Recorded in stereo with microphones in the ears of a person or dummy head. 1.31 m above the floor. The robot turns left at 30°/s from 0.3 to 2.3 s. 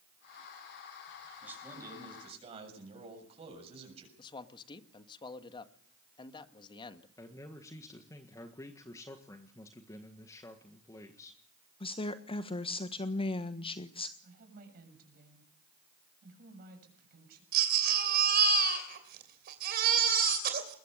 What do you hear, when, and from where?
1.4 s a man speaking: 10° right (ahead or behind), 7 m; by 4.1 s 35° right (ahead or behind), 7 m
4.2 s a man speaking: 25° left (ahead or behind), 1.4 m
7.2 s a man speaking: 15° left (ahead or behind), 1.6 m
11.8 s a woman speaking: 30° left (ahead or behind), 1.2 m
14.2 s a woman speaking: 55° right (ahead or behind), 7 m
17.5 s a baby crying: 60° right (ahead or behind), 3 m